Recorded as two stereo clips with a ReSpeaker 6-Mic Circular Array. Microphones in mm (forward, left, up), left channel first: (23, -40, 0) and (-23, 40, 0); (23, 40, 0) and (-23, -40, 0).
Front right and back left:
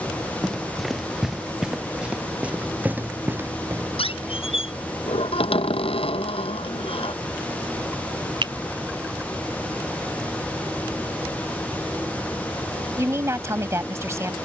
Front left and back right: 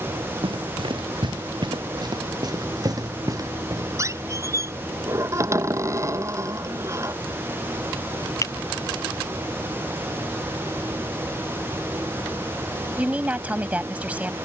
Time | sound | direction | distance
0.4 | running footsteps | 145° right | ?
4.0 | a squeak | 65° right | ?
8.4 | a finger snap | 105° left | ?
13.0 | a woman speaking | 170° left | ?